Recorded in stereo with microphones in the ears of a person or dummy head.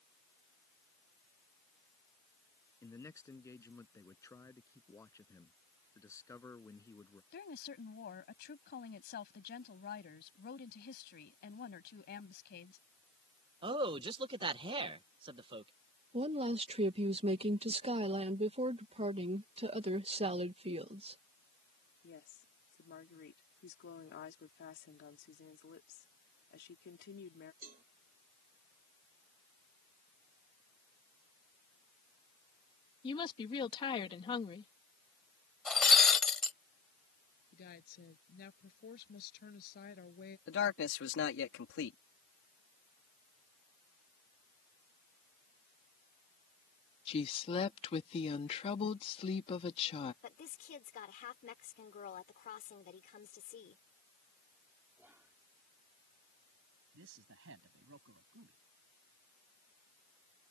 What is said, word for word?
In the next engagement, they would try to keep watch of him, to discover when he would... Re During a certain war, a troop calling itself the Gentle Riders rode into history and one or two ambuscades. Oh, just look at that hair, said the folk. One last trip he was making to Skyland before departing to other salad fields. Yes, said Marguerite, whose glowing eyes were fastened on Suzanne's lips, as she continued mer- You must be real tired and hungry. The guide said, now perforce must turn aside our way. The darkness was not yet complete. She slept with the untroubled sleep of a child. But this kid's got a half-Mexican girl at the crossing that he comes to see. This is the head of a Rokurokuri.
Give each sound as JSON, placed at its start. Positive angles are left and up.
{"t": 2.8, "sound": "a man speaking", "side_deg": 10}
{"t": 7.3, "sound": "a woman speaking", "side_deg": 60}
{"t": 13.6, "sound": "a man speaking", "side_deg": -20}
{"t": 16.1, "sound": "a woman speaking", "side_deg": -30}
{"t": 22.0, "sound": "a woman speaking", "side_deg": 50}
{"t": 27.6, "sound": "a cowbell", "side_deg": -50}
{"t": 33.0, "sound": "a woman speaking", "side_deg": 35}
{"t": 35.7, "sound": "breaking glass", "side_deg": 10}
{"t": 37.5, "sound": "a woman speaking", "side_deg": 55}
{"t": 40.5, "sound": "a man speaking", "side_deg": 60}
{"t": 47.1, "sound": "a woman speaking", "side_deg": 35}
{"t": 50.2, "sound": "a woman speaking", "side_deg": 40}
{"t": 55.0, "sound": "whispering", "side_deg": -5}
{"t": 56.9, "sound": "a man speaking", "side_deg": -65}